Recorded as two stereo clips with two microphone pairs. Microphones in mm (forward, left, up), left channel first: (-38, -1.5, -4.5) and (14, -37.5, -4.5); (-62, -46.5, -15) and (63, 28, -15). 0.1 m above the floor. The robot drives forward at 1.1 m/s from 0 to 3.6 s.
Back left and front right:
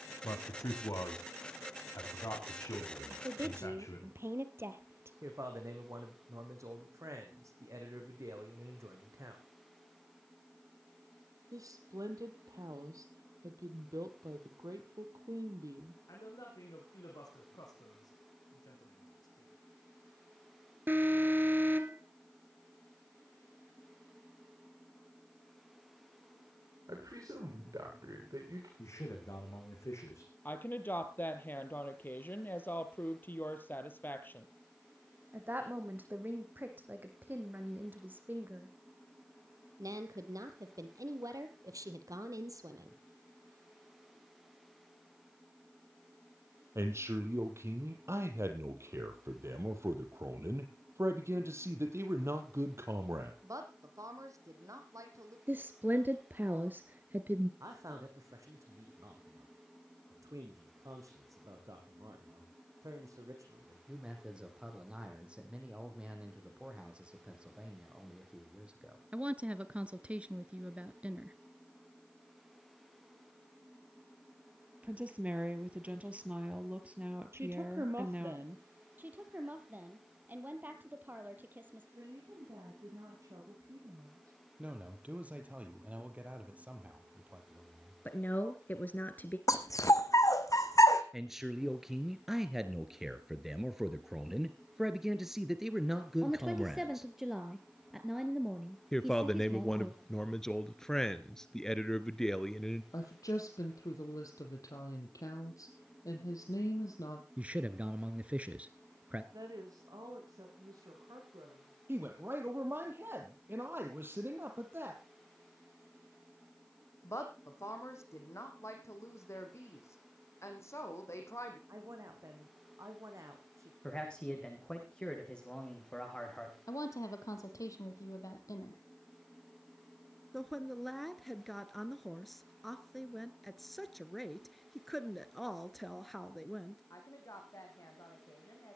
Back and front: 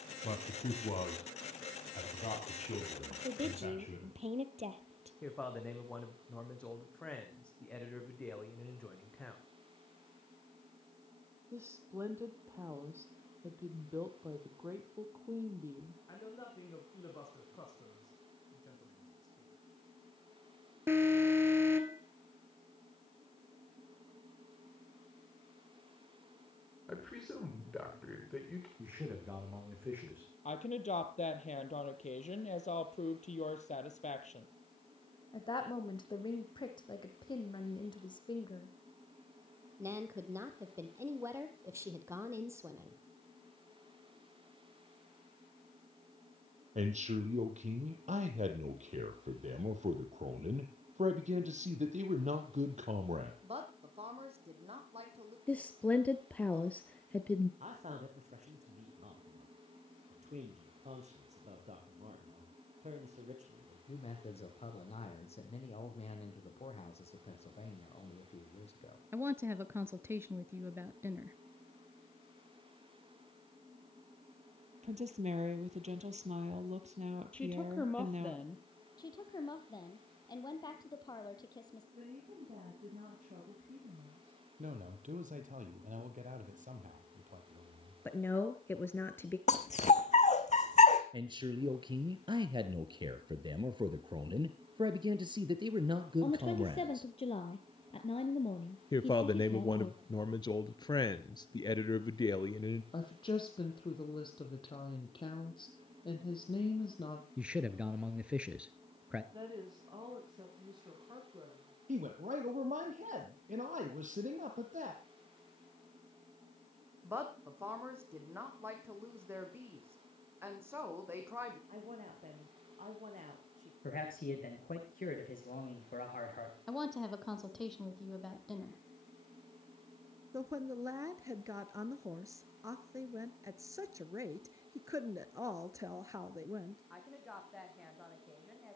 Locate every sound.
0.2 s a man speaking: 170° left, 3.5 m; by 4.1 s 175° left, 7 m
3.1 s a woman speaking: 5° left, 2.5 m
5.2 s a man speaking: 65° right, 5.5 m
11.5 s a woman speaking: 40° right, 3 m
16.1 s a man speaking: 150° left, 6 m
20.9 s an alarm: 30° right, 1.6 m
26.9 s a man speaking: 60° right, 9 m
28.8 s a man speaking: 105° left, 7 m
30.4 s a woman speaking: 165° right, 2.5 m
35.3 s a woman speaking: 95° right, 4 m
39.8 s a woman speaking: 40° right, 3 m
46.8 s a man speaking: 5° left, 3.5 m
53.4 s a woman speaking: 15° right, 5 m
55.5 s a woman speaking: 75° right, 1.4 m
57.6 s a man speaking: 5° right, 5 m
63.9 s a man speaking: 110° right, 5 m
69.1 s a woman speaking: 10° right, 1.1 m
74.8 s a woman speaking: 30° left, 2 m
77.3 s a woman speaking: 70° right, 2.5 m
79.0 s a woman speaking: 90° right, 3 m
82.0 s a woman speaking: 5° right, 7.5 m
84.6 s a man speaking: 30° left, 3 m
88.0 s a woman speaking: 155° left, 1.8 m
89.5 s a dog barking: 175° left, 1.6 m
91.1 s a man speaking: 45° left, 1.5 m
96.2 s a woman speaking: 120° right, 1.6 m
98.9 s a man speaking: 140° right, 1.2 m
102.9 s a woman speaking: 160° left, 3.5 m
107.4 s a man speaking: 40° right, 1.2 m
109.3 s a woman speaking: 30° right, 9.5 m
111.9 s a man speaking: 15° left, 2.5 m
117.0 s a woman speaking: 105° left, 5.5 m
121.7 s a woman speaking: straight ahead, 5.5 m
123.8 s a man speaking: 140° right, 7.5 m
126.7 s a woman speaking: 125° left, 3.5 m
130.3 s a woman speaking: 60° left, 1.3 m
136.9 s a woman speaking: 115° left, 7 m